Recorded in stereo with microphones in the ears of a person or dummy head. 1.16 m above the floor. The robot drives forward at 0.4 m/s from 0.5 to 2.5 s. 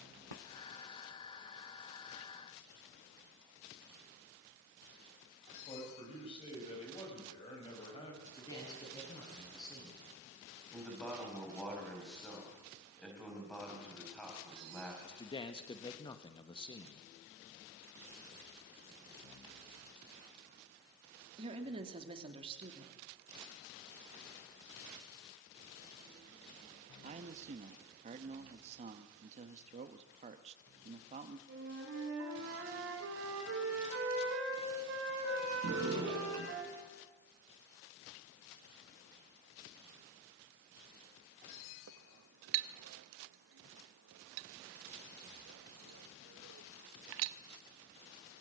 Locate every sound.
5.7 s a man speaking: 30° left (ahead or behind), 7.5 m
8.2 s a man speaking: 20° left (ahead or behind), 8.5 m
10.7 s a man speaking: 5° left (ahead or behind), 6 m
15.0 s a man speaking: 25° left (ahead or behind), 1.4 m
21.4 s a woman speaking: 35° right (ahead or behind), 2.5 m
27.0 s a man speaking: 40° right (ahead or behind), 1.3 m
31.5 s a flute: 60° right (ahead or behind), 4.5 m
35.6 s a drawer: 60° right (ahead or behind), 6.5 m
41.9 s a clink: 65° right (ahead or behind), 0.6 m